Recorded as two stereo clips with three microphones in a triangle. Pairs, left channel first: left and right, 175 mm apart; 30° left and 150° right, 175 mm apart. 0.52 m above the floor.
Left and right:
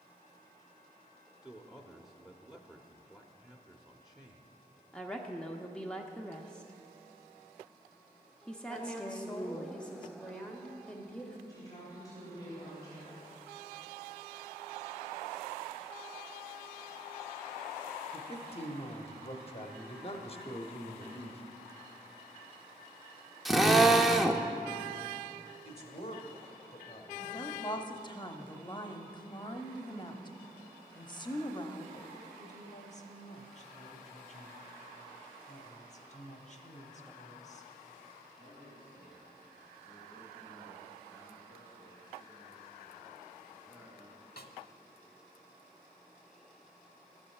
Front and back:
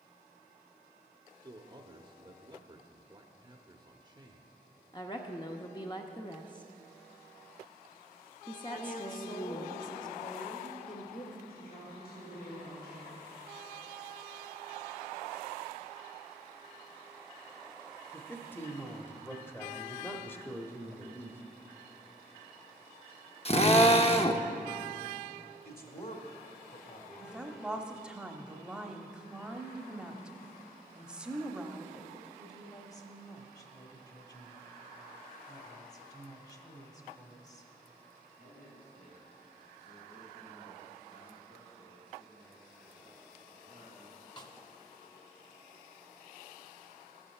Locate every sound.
1.4 s a man speaking: 175° right, 0.8 m
4.9 s a woman speaking: 10° left, 0.8 m
8.7 s a woman speaking: 5° left, 1.7 m
11.5 s a woman speaking: 25° left, 4 m
18.1 s a man speaking: 95° left, 1.0 m
23.4 s a drill: straight ahead, 0.7 m
25.6 s a man speaking: 45° left, 1.8 m
27.2 s a woman speaking: 130° left, 0.9 m
32.4 s a woman speaking: 85° left, 1.2 m
38.4 s a man speaking: 10° right, 5 m
44.4 s a snare drum: 90° left, 0.8 m